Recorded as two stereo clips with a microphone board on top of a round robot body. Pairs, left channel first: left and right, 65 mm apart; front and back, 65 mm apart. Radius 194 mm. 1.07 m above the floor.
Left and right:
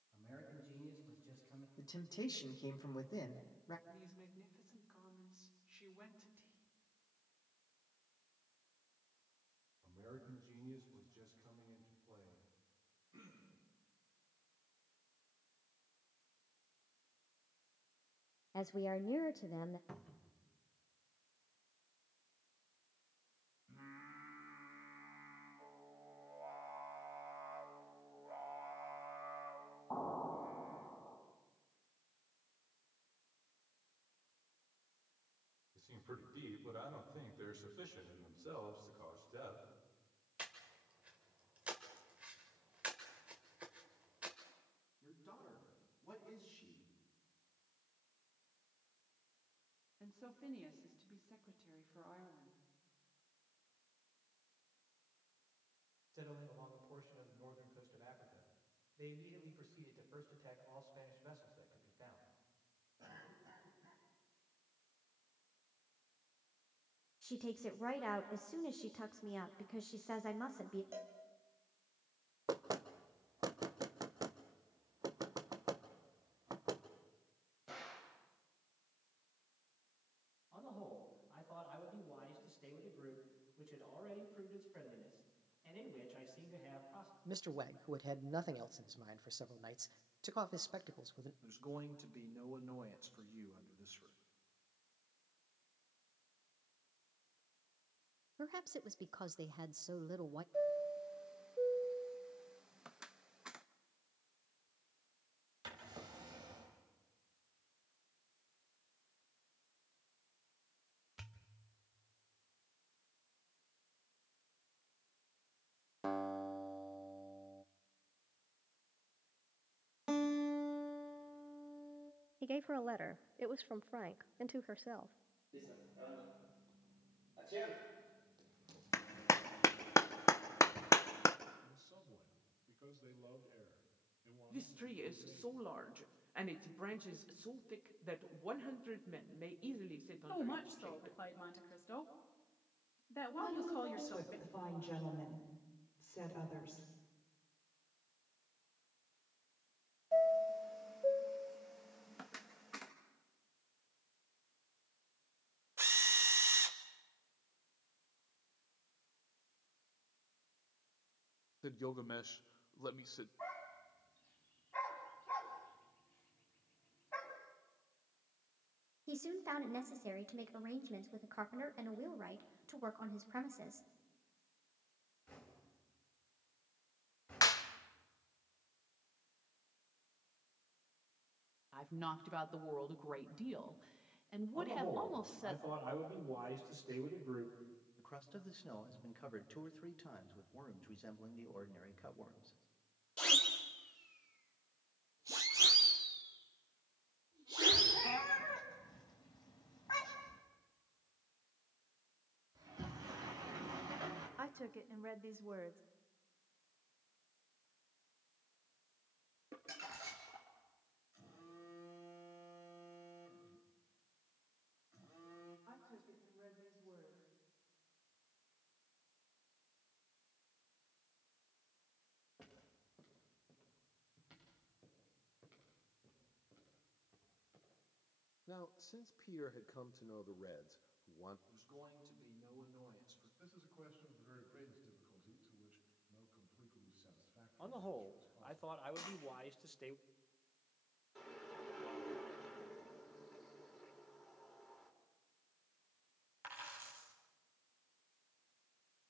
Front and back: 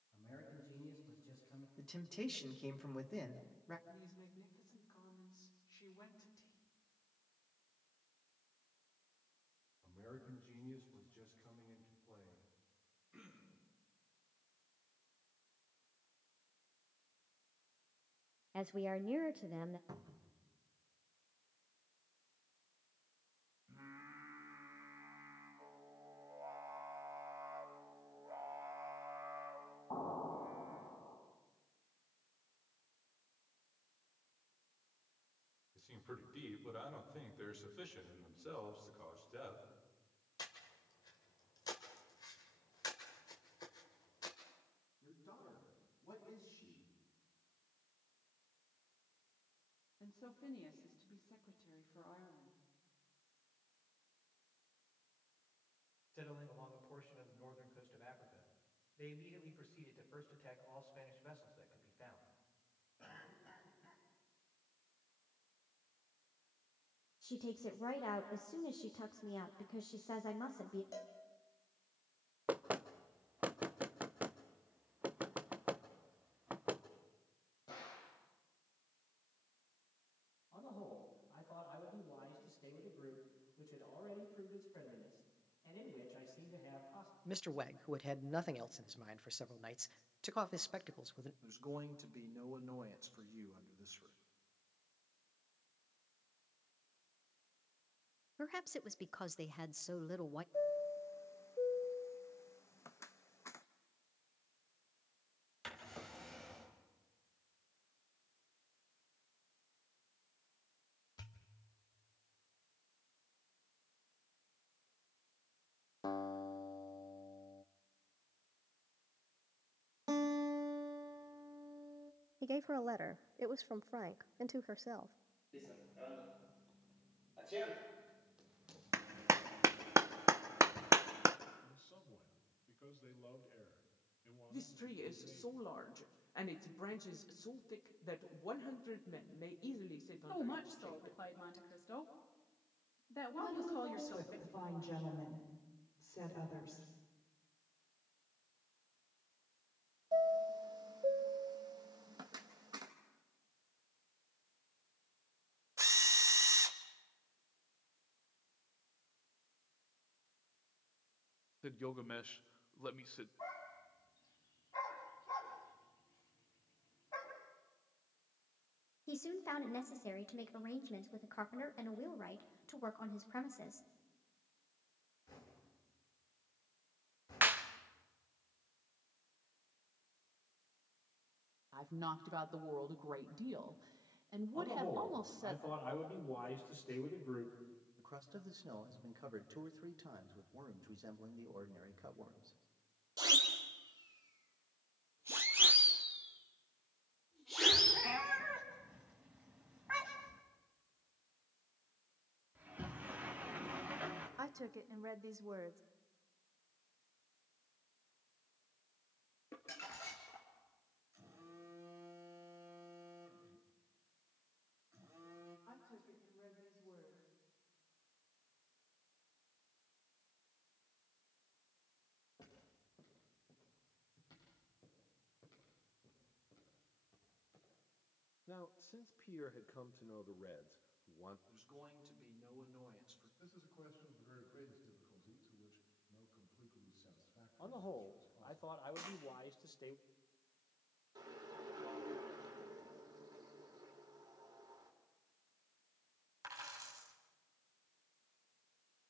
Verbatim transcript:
The temptation came from within. In these magnificent garments she went to tea. American genius was just coming into play. As we are nearer to them, They seem pretty deep, but I don't think they're sufficient in themselves to cause death. Your daughter, what is she? And so Phineas is to be secretary for Ireland. Settling along a portion of the northern coast of Africa, they immediately proceeded to first attack all Spanish vessels that could be found. she takes it right out as soon as she tucks me up because she says I mustn't be. On the whole, I thought I would be wise to stay with a group which had already proved its friendliness, and in which I seemed to have prospects. Mister Wegg, who had had nothing else in his mind for several nights, took off his spectacles with an. There's going to be no annoyance for you under this roof. Perhaps it was because they had so little white. He gave her a letter. It was from Frank, and to herself. Listen, grabando. Acción. In the subway, because they loved air. This tree is so large, and its branches so thick that one hundred men may easily sit under it. So much so, replied Monte Cristo, that while you call yourself a fine gentleman, said others. Said Gilgamesh, let me sit. He soon found it necessary to make arrangements with a carpenter and a wheelwright to work on his premises. I've knocked about the world a great deal, and would have whole, almost said. I thought I would be wise to stay with a group. The crust of the snow has been covered two or three times with worms resembling the ordinary cutworms. I took it and read these words. I took it and read these words. Now, since Peter had come to know the Reds, who want there's going to be no annoyance for this is a question of the very greatest difficulty to which no completely satisfactory. On the whole, I thought I would be wise to stay.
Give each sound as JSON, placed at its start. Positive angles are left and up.
{"t": 0.1, "sound": "a man speaking", "azimuth_deg": -20, "distance_m": 9.0}
{"t": 1.8, "sound": "a man speaking", "azimuth_deg": 80, "distance_m": 1.8}
{"t": 3.9, "sound": "a woman speaking", "azimuth_deg": -10, "distance_m": 5.0}
{"t": 6.4, "sound": "whispering", "azimuth_deg": -30, "distance_m": 2.5}
{"t": 9.8, "sound": "a man speaking", "azimuth_deg": -65, "distance_m": 4.0}
{"t": 13.1, "sound": "throat clearing", "azimuth_deg": -100, "distance_m": 6.5}
{"t": 18.5, "sound": "a woman speaking", "azimuth_deg": 110, "distance_m": 0.6}
{"t": 19.9, "sound": "a cupboard door", "azimuth_deg": 175, "distance_m": 1.6}
{"t": 23.7, "sound": "singing", "azimuth_deg": -140, "distance_m": 4.0}
{"t": 29.9, "sound": "an explosion", "azimuth_deg": 25, "distance_m": 6.5}
{"t": 35.8, "sound": "a man speaking", "azimuth_deg": -90, "distance_m": 5.0}
{"t": 40.4, "sound": "breathing", "azimuth_deg": -20, "distance_m": 1.3}
{"t": 45.0, "sound": "a man speaking", "azimuth_deg": 0, "distance_m": 9.5}
{"t": 50.0, "sound": "a woman speaking", "azimuth_deg": -10, "distance_m": 2.0}
{"t": 56.1, "sound": "a man speaking", "azimuth_deg": -65, "distance_m": 6.0}
{"t": 63.0, "sound": "a cough", "azimuth_deg": -70, "distance_m": 6.5}
{"t": 67.2, "sound": "a woman speaking", "azimuth_deg": 5, "distance_m": 1.5}
{"t": 70.9, "sound": "a cowbell", "azimuth_deg": -40, "distance_m": 2.0}
{"t": 72.5, "sound": "knocking", "azimuth_deg": -115, "distance_m": 0.8}
{"t": 77.7, "sound": "a gunshot", "azimuth_deg": 0, "distance_m": 4.0}
{"t": 80.5, "sound": "a man speaking", "azimuth_deg": -10, "distance_m": 10.0}
{"t": 87.2, "sound": "a man speaking", "azimuth_deg": -100, "distance_m": 0.8}
{"t": 91.4, "sound": "a man speaking", "azimuth_deg": -140, "distance_m": 1.5}
{"t": 98.4, "sound": "a woman speaking", "azimuth_deg": -90, "distance_m": 0.5}
{"t": 100.5, "sound": "a chime", "azimuth_deg": -15, "distance_m": 0.9}
{"t": 105.6, "sound": "a drawer", "azimuth_deg": -85, "distance_m": 3.0}
{"t": 111.2, "sound": "a pop", "azimuth_deg": -5, "distance_m": 0.6}
{"t": 116.0, "sound": "a guitar", "azimuth_deg": -5, "distance_m": 0.5}
{"t": 120.1, "sound": "a guitar", "azimuth_deg": -170, "distance_m": 2.0}
{"t": 122.4, "sound": "a woman speaking", "azimuth_deg": -150, "distance_m": 0.6}
{"t": 125.5, "sound": "running footsteps", "azimuth_deg": -85, "distance_m": 1.3}
{"t": 128.9, "sound": "a clap", "azimuth_deg": 135, "distance_m": 0.6}
{"t": 131.6, "sound": "a man speaking", "azimuth_deg": -65, "distance_m": 3.5}
{"t": 134.5, "sound": "a woman speaking", "azimuth_deg": -20, "distance_m": 2.0}
{"t": 140.3, "sound": "a woman speaking", "azimuth_deg": 40, "distance_m": 2.5}
{"t": 143.4, "sound": "a woman speaking", "azimuth_deg": 20, "distance_m": 5.5}
{"t": 150.1, "sound": "a chime", "azimuth_deg": 180, "distance_m": 1.1}
{"t": 155.8, "sound": "a drill", "azimuth_deg": -140, "distance_m": 1.1}
{"t": 161.6, "sound": "a man speaking", "azimuth_deg": 70, "distance_m": 0.6}
{"t": 163.4, "sound": "a dog barking", "azimuth_deg": 25, "distance_m": 4.5}
{"t": 169.1, "sound": "a woman speaking", "azimuth_deg": -45, "distance_m": 1.8}
{"t": 175.3, "sound": "knocking", "azimuth_deg": 20, "distance_m": 4.5}
{"t": 177.4, "sound": "a clap", "azimuth_deg": 120, "distance_m": 0.7}
{"t": 181.7, "sound": "a woman speaking", "azimuth_deg": -170, "distance_m": 1.6}
{"t": 184.5, "sound": "a man speaking", "azimuth_deg": -60, "distance_m": 3.5}
{"t": 188.0, "sound": "a man speaking", "azimuth_deg": 165, "distance_m": 2.0}
{"t": 193.2, "sound": "a siren", "azimuth_deg": 165, "distance_m": 2.5}
{"t": 197.9, "sound": "a cat meowing", "azimuth_deg": 110, "distance_m": 1.6}
{"t": 202.6, "sound": "a sliding door", "azimuth_deg": -115, "distance_m": 2.5}
{"t": 204.4, "sound": "a woman speaking", "azimuth_deg": -145, "distance_m": 1.0}
{"t": 209.5, "sound": "crumpling", "azimuth_deg": -50, "distance_m": 4.0}
{"t": 211.1, "sound": "a phone buzzing", "azimuth_deg": -135, "distance_m": 4.0}
{"t": 215.7, "sound": "a woman speaking", "azimuth_deg": -45, "distance_m": 5.0}
{"t": 222.4, "sound": "footsteps", "azimuth_deg": 0, "distance_m": 9.5}
{"t": 228.5, "sound": "a man speaking", "azimuth_deg": 55, "distance_m": 0.7}
{"t": 231.5, "sound": "a man speaking", "azimuth_deg": -100, "distance_m": 4.0}
{"t": 233.4, "sound": "a man speaking", "azimuth_deg": -20, "distance_m": 6.0}
{"t": 237.6, "sound": "a man speaking", "azimuth_deg": 5, "distance_m": 1.2}
{"t": 238.9, "sound": "a dropped coin", "azimuth_deg": 130, "distance_m": 0.6}
{"t": 241.2, "sound": "a whoosh", "azimuth_deg": 180, "distance_m": 3.0}
{"t": 246.4, "sound": "a dropped coin", "azimuth_deg": -150, "distance_m": 3.5}